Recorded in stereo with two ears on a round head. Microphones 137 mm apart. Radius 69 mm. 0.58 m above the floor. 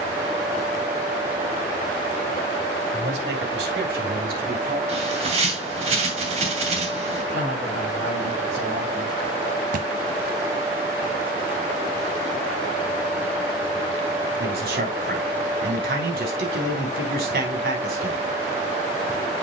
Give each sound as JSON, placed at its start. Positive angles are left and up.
{"t": 2.9, "sound": "a man speaking", "side_deg": -75, "distance_m": 2.5}
{"t": 4.9, "sound": "a bird", "side_deg": -45, "distance_m": 2.5}
{"t": 7.3, "sound": "a man speaking", "side_deg": -60, "distance_m": 4.5}
{"t": 9.7, "sound": "a thud", "side_deg": -55, "distance_m": 1.4}
{"t": 14.4, "sound": "a man speaking", "side_deg": -65, "distance_m": 3.5}